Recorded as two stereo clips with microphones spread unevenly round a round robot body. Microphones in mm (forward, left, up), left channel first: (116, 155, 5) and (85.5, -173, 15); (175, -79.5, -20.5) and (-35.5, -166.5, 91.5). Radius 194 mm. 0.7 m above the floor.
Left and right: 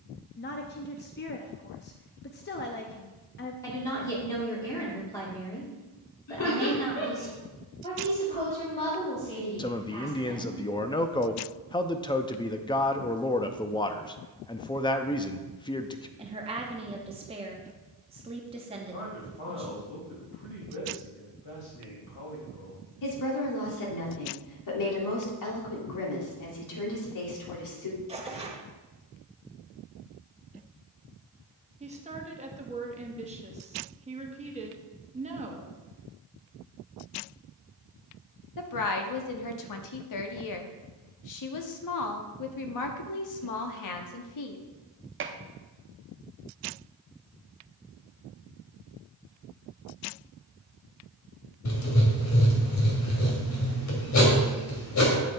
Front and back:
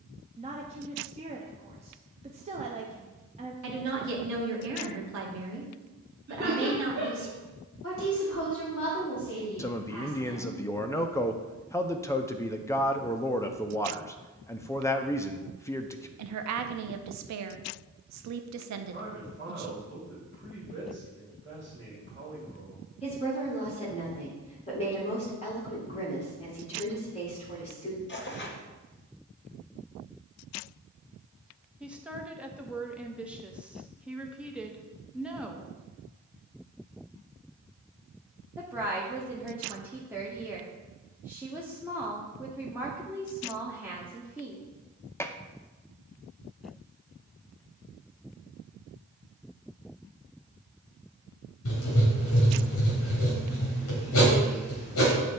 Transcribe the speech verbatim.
Not a kindred spirit, of course, but still I like him. I have I do faith in not yet know your errand, replied Mary, but I may not be. Su- what do you suppose your mother will say to you? Some of the Indians of the Orinoco held the toad to be the god or lord of the waters, and for that reason feared to. In her agony of despair, sleep descended. Private Files opened pretty best and fascinating calling poem. His brother-in-law said nothing, but made a most eloquent grimace as he turned his face toward his suit. He started at the word ambitious. He repeated, no. The bride was in her twenty-third year. She was small, with remarkably small hands and feet.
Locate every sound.
0.4 s a woman speaking: 115° left, 0.5 m
3.6 s a woman speaking: 165° left, 1.8 m
6.3 s laughter: 135° left, 1.4 m
7.8 s a woman speaking: 15° left, 4.5 m
9.6 s a man speaking: 20° left, 0.6 m
16.2 s a woman speaking: 165° right, 0.7 m
18.7 s a man speaking: 115° left, 4 m
23.0 s a woman speaking: 70° left, 2 m
28.1 s tearing paper: 20° right, 1.4 m
31.8 s a woman speaking: 35° right, 1.2 m
38.6 s a woman speaking: 105° left, 0.9 m
45.2 s dishes clattering: 40° right, 0.8 m
51.6 s writing: 45° left, 2.5 m